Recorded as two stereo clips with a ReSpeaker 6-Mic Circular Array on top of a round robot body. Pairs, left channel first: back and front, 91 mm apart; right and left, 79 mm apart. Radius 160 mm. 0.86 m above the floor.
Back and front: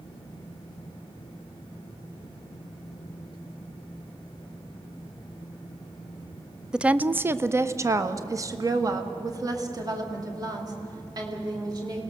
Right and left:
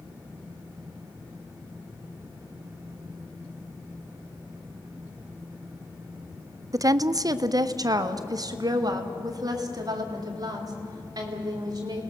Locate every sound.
6.7 s a woman speaking: 80° left, 0.6 m; by 12.0 s 45° left, 3.5 m